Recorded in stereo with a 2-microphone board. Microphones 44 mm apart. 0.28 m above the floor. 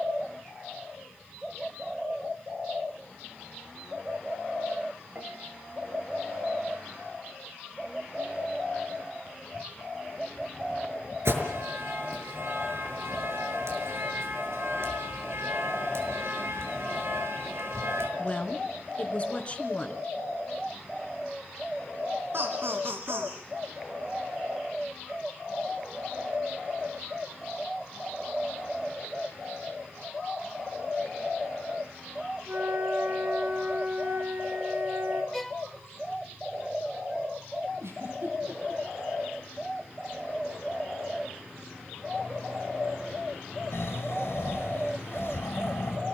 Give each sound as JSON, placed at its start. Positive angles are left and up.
{"t": 5.2, "sound": "a piano", "side_deg": -40, "distance_m": 4.5}
{"t": 11.2, "sound": "an alarm", "side_deg": -70, "distance_m": 6.0}
{"t": 18.2, "sound": "a woman speaking", "side_deg": 30, "distance_m": 4.0}
{"t": 22.3, "sound": "laughter", "side_deg": -65, "distance_m": 3.0}
{"t": 32.5, "sound": "a flute", "side_deg": -50, "distance_m": 2.5}
{"t": 35.3, "sound": "a violin", "side_deg": 5, "distance_m": 1.3}
{"t": 37.8, "sound": "a giggle", "side_deg": -80, "distance_m": 7.5}
{"t": 43.7, "sound": "snoring", "side_deg": 65, "distance_m": 4.0}